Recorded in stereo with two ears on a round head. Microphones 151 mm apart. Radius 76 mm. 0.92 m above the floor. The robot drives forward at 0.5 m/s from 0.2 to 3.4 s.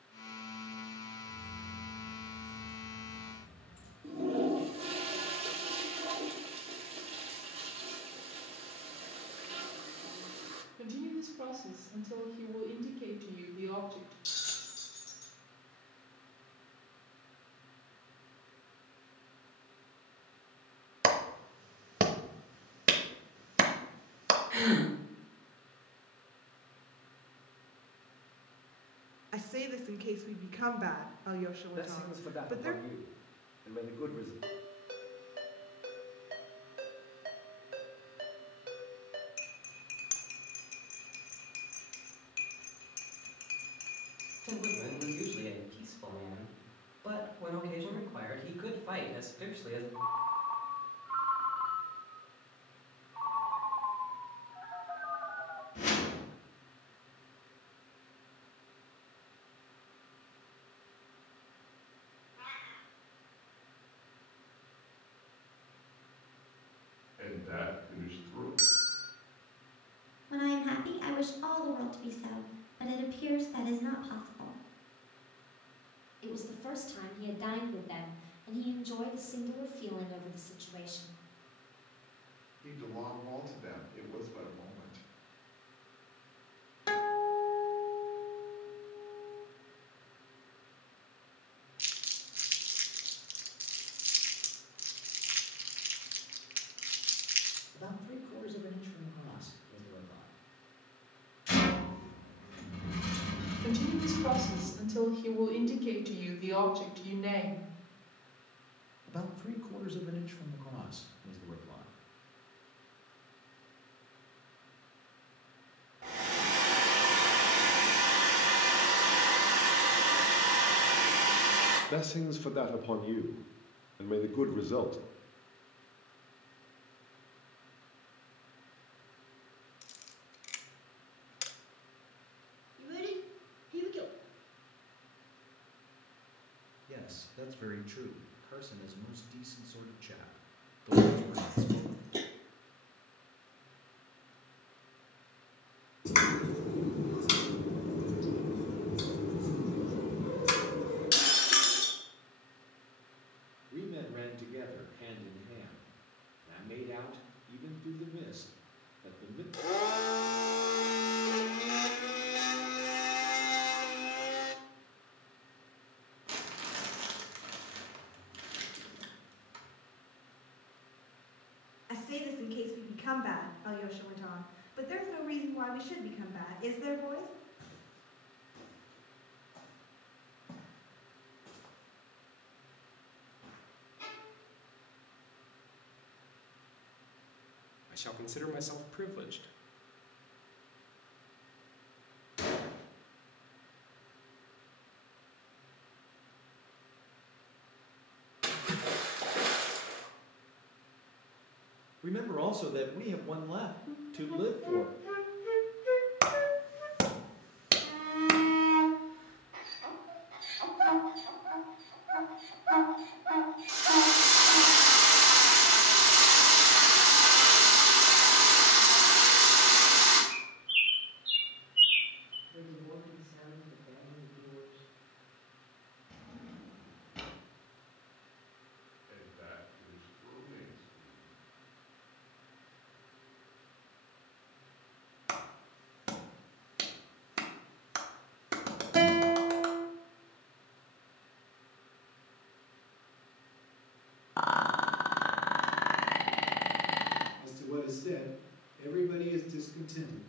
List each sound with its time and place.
1.3 s keys jangling: 85° left, 3 m; by 3.9 s 70° left (ahead or behind), 3.5 m
4.0 s a toilet flushing: 35° right (ahead or behind), 0.7 m
10.8 s a woman speaking: 50° right (ahead or behind), 2 m
14.2 s a bell: 55° left (ahead or behind), 3 m
21.0 s a clap: 50° right (ahead or behind), 0.7 m
24.5 s a gasp: 15° right (ahead or behind), 1.6 m
29.3 s a woman speaking: 60° right (ahead or behind), 0.7 m
31.8 s a man speaking: 15° left (ahead or behind), 1.6 m
34.4 s a ringtone: 60° right (ahead or behind), 1.4 m
39.4 s cutlery clinking: 80° left, 1.1 m
44.4 s a man speaking: 15° right (ahead or behind), 3 m
49.9 s a ringtone: 5° right (ahead or behind), 1.3 m
55.8 s a whoosh: 45° left (ahead or behind), 1.5 m
62.4 s a cat meowing: 10° left (ahead or behind), 3.5 m
67.2 s a man speaking: 20° right (ahead or behind), 4 m
68.6 s a bell: 15° right (ahead or behind), 0.8 m
70.3 s a woman speaking: 80° left, 2.0 m
76.2 s a woman speaking: 35° left (ahead or behind), 2 m
82.6 s a woman speaking: centre (ahead or behind), 2.5 m
86.9 s a guitar: 30° left (ahead or behind), 1.2 m
91.8 s crumpling: 10° right (ahead or behind), 0.6 m
97.7 s a man speaking: 45° left (ahead or behind), 3 m
101.5 s a rattle: 70° left (ahead or behind), 3.5 m
103.6 s a woman speaking: centre (ahead or behind), 3 m
109.1 s a man speaking: 5° left (ahead or behind), 1.6 m
116.0 s a hair dryer: 50° right (ahead or behind), 1.4 m
121.9 s a man speaking: 35° left (ahead or behind), 0.7 m
129.8 s a camera shutter: 45° left (ahead or behind), 0.5 m
132.8 s a child speaking: 75° right (ahead or behind), 1.8 m
136.9 s a man speaking: 60° right (ahead or behind), 1.2 m
140.9 s a thud: 20° right (ahead or behind), 1.0 m
146.1 s a pop: 50° left (ahead or behind), 1.5 m
151.1 s breaking glass: 70° left (ahead or behind), 3.5 m
153.7 s a man speaking: 40° right (ahead or behind), 2 m
159.5 s a blender: 50° left (ahead or behind), 0.7 m
166.3 s crumpling: 35° right (ahead or behind), 1.2 m
171.9 s a woman speaking: 70° left (ahead or behind), 2 m
177.6 s footsteps: 70° left (ahead or behind), 3 m; by 183.6 s 25° right (ahead or behind), 5 m
184.0 s a violin: 15° left (ahead or behind), 1.9 m
187.9 s a man speaking: 75° left (ahead or behind), 0.9 m
192.4 s a gunshot: 75° left (ahead or behind), 1.0 m
198.4 s a splash: 60° right (ahead or behind), 1.8 m
202.0 s a man speaking: 35° right (ahead or behind), 0.7 m
203.9 s a flute: 15° left (ahead or behind), 1.0 m
206.2 s a clap: 55° right (ahead or behind), 0.7 m
207.8 s a shout: 55° right (ahead or behind), 1.7 m
213.7 s a drill: 40° right (ahead or behind), 2 m
220.3 s a bird: 10° right (ahead or behind), 3.5 m
222.5 s a woman speaking: 35° right (ahead or behind), 1.9 m
226.1 s a drawer: 5° left (ahead or behind), 1.3 m
229.1 s a man speaking: 30° right (ahead or behind), 3 m
235.3 s a clap: 70° right (ahead or behind), 0.9 m
238.9 s a guitar: 55° right (ahead or behind), 1.3 m
244.4 s a rattle: 15° left (ahead or behind), 0.5 m
247.4 s a man speaking: 80° left, 3 m